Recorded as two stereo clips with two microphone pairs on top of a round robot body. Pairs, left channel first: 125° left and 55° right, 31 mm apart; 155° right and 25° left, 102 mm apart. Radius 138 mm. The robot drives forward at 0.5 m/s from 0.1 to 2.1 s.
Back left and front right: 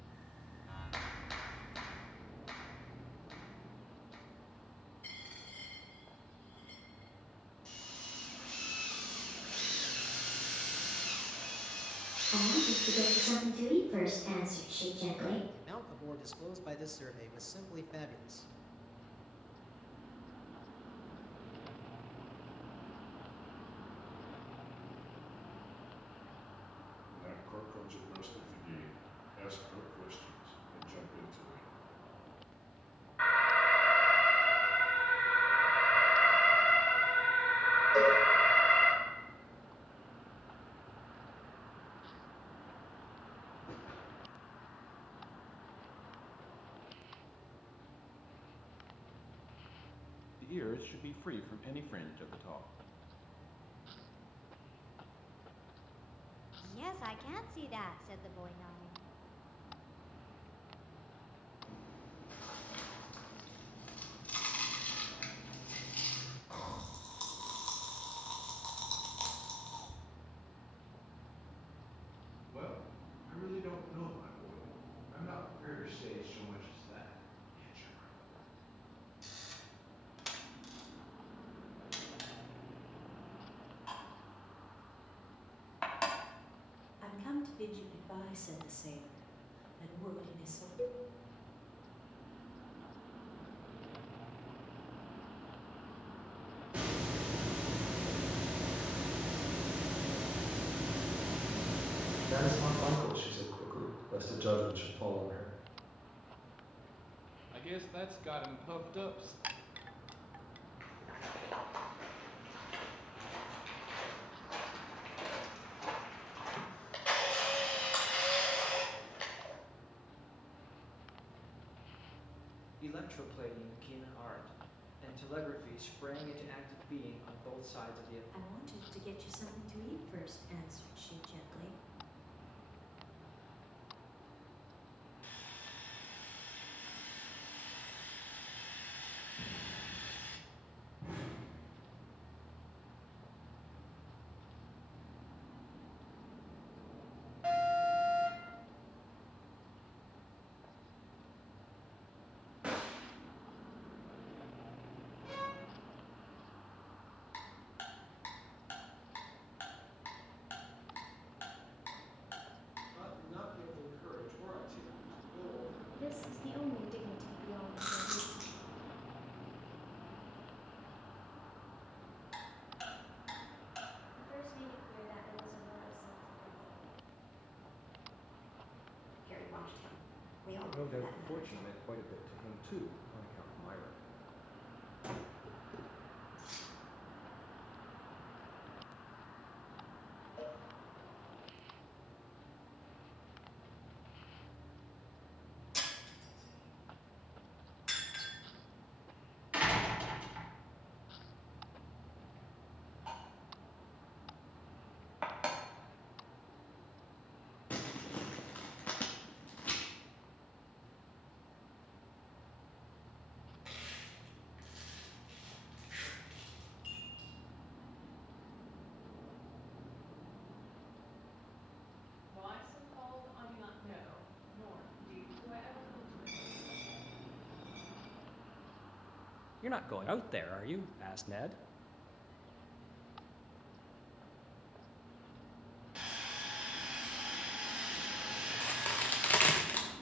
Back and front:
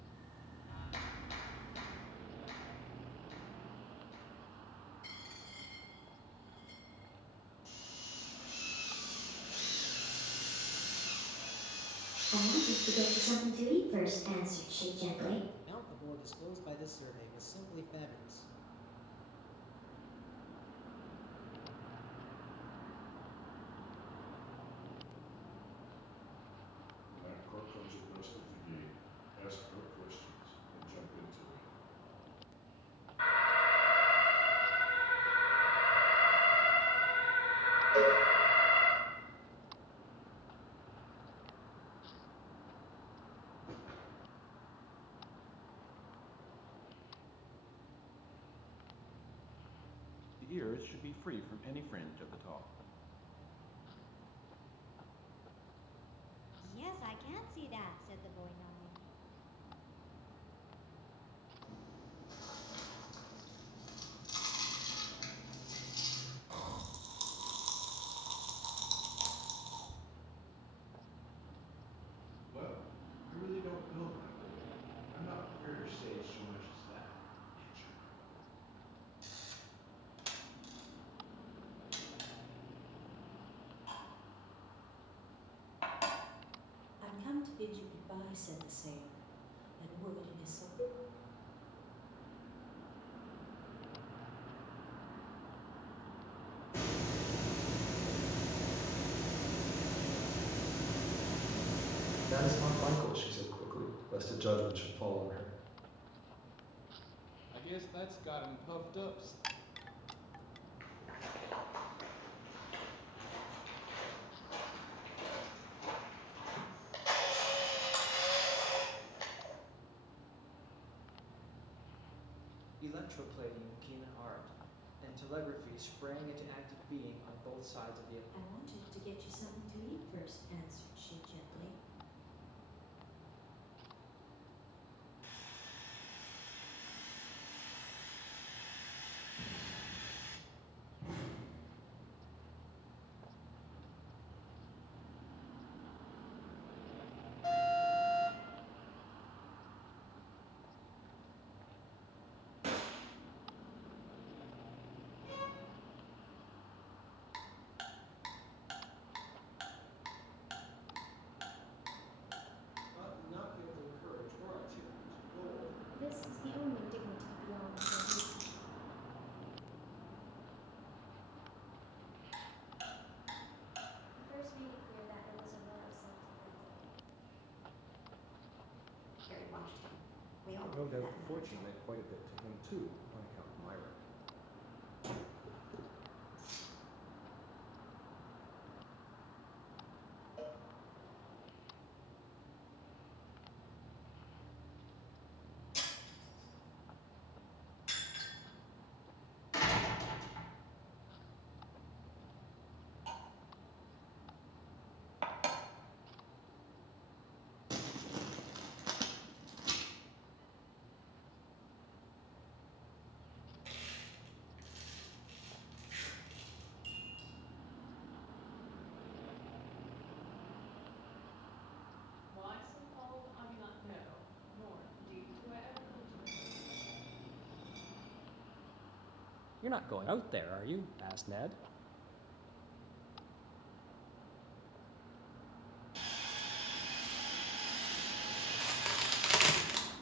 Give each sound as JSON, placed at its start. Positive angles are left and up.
{"t": 0.7, "sound": "a clap", "azimuth_deg": -145, "distance_m": 1.3}
{"t": 5.0, "sound": "a dropped coin", "azimuth_deg": 145, "distance_m": 4.0}
{"t": 7.7, "sound": "a drill", "azimuth_deg": -175, "distance_m": 2.0}
{"t": 12.3, "sound": "a woman speaking", "azimuth_deg": 10, "distance_m": 5.0}
{"t": 15.5, "sound": "a man speaking", "azimuth_deg": -155, "distance_m": 1.2}
{"t": 27.1, "sound": "a man speaking", "azimuth_deg": -125, "distance_m": 2.5}
{"t": 33.2, "sound": "an alarm", "azimuth_deg": 170, "distance_m": 3.5}
{"t": 37.9, "sound": "a cowbell", "azimuth_deg": 20, "distance_m": 4.5}
{"t": 43.6, "sound": "a whoosh", "azimuth_deg": 110, "distance_m": 0.6}
{"t": 50.4, "sound": "a man speaking", "azimuth_deg": 135, "distance_m": 0.8}
{"t": 56.6, "sound": "a woman speaking", "azimuth_deg": -170, "distance_m": 0.7}
{"t": 61.6, "sound": "chewing", "azimuth_deg": 155, "distance_m": 1.0}
{"t": 66.5, "sound": "a pop", "azimuth_deg": 60, "distance_m": 0.7}
{"t": 72.5, "sound": "a man speaking", "azimuth_deg": 10, "distance_m": 6.0}
{"t": 79.2, "sound": "a camera shutter", "azimuth_deg": 30, "distance_m": 2.5}
{"t": 83.9, "sound": "cutlery clinking", "azimuth_deg": -170, "distance_m": 1.6}
{"t": 87.0, "sound": "a woman speaking", "azimuth_deg": 65, "distance_m": 2.0}
{"t": 90.8, "sound": "a cowbell", "azimuth_deg": -140, "distance_m": 4.5}
{"t": 96.7, "sound": "a hiss", "azimuth_deg": -100, "distance_m": 0.7}
{"t": 102.3, "sound": "a man speaking", "azimuth_deg": -50, "distance_m": 2.5}
{"t": 107.5, "sound": "a man speaking", "azimuth_deg": -105, "distance_m": 1.1}
{"t": 109.4, "sound": "a chime", "azimuth_deg": -60, "distance_m": 0.6}
{"t": 110.8, "sound": "footsteps", "azimuth_deg": -55, "distance_m": 1.3}
{"t": 116.7, "sound": "a camera shutter", "azimuth_deg": 165, "distance_m": 1.1}
{"t": 122.8, "sound": "a man speaking", "azimuth_deg": 75, "distance_m": 2.0}
{"t": 128.3, "sound": "a woman speaking", "azimuth_deg": -135, "distance_m": 3.5}
{"t": 135.2, "sound": "sawing", "azimuth_deg": 135, "distance_m": 1.0}
{"t": 139.4, "sound": "an explosion", "azimuth_deg": 120, "distance_m": 0.7}
{"t": 141.0, "sound": "an explosion", "azimuth_deg": -45, "distance_m": 4.5}
{"t": 147.4, "sound": "an alarm", "azimuth_deg": -105, "distance_m": 2.5}
{"t": 152.6, "sound": "a gunshot", "azimuth_deg": 0, "distance_m": 0.6}
{"t": 155.2, "sound": "a violin", "azimuth_deg": -135, "distance_m": 0.8}
{"t": 157.3, "sound": "ticking", "azimuth_deg": 115, "distance_m": 1.0}
{"t": 162.9, "sound": "a man speaking", "azimuth_deg": 15, "distance_m": 3.5}
{"t": 165.9, "sound": "a woman speaking", "azimuth_deg": 40, "distance_m": 1.7}
{"t": 167.8, "sound": "chewing", "azimuth_deg": 20, "distance_m": 0.6}
{"t": 172.3, "sound": "ticking", "azimuth_deg": 40, "distance_m": 3.5}
{"t": 174.2, "sound": "a woman speaking", "azimuth_deg": 80, "distance_m": 2.5}
{"t": 179.2, "sound": "a woman speaking", "azimuth_deg": 140, "distance_m": 4.0}
{"t": 180.6, "sound": "a man speaking", "azimuth_deg": 80, "distance_m": 0.9}
{"t": 185.0, "sound": "breathing", "azimuth_deg": -5, "distance_m": 0.9}
{"t": 186.4, "sound": "keys jangling", "azimuth_deg": 15, "distance_m": 4.0}
{"t": 190.4, "sound": "a cowbell", "azimuth_deg": 110, "distance_m": 1.1}
{"t": 195.7, "sound": "breaking glass", "azimuth_deg": -155, "distance_m": 3.5}
{"t": 199.5, "sound": "a door slam", "azimuth_deg": -95, "distance_m": 2.5}
{"t": 203.1, "sound": "cutlery clinking", "azimuth_deg": 5, "distance_m": 1.0}
{"t": 207.7, "sound": "crumpling", "azimuth_deg": 80, "distance_m": 0.9}
{"t": 213.7, "sound": "crushing", "azimuth_deg": 15, "distance_m": 1.7}
{"t": 216.8, "sound": "a chime", "azimuth_deg": -5, "distance_m": 3.0}
{"t": 222.3, "sound": "a woman speaking", "azimuth_deg": -15, "distance_m": 5.0}
{"t": 226.3, "sound": "a dropped coin", "azimuth_deg": -35, "distance_m": 1.2}
{"t": 229.6, "sound": "a man speaking", "azimuth_deg": 50, "distance_m": 0.5}
{"t": 235.9, "sound": "sawing", "azimuth_deg": 0, "distance_m": 1.7}
{"t": 238.6, "sound": "a crack", "azimuth_deg": 105, "distance_m": 1.5}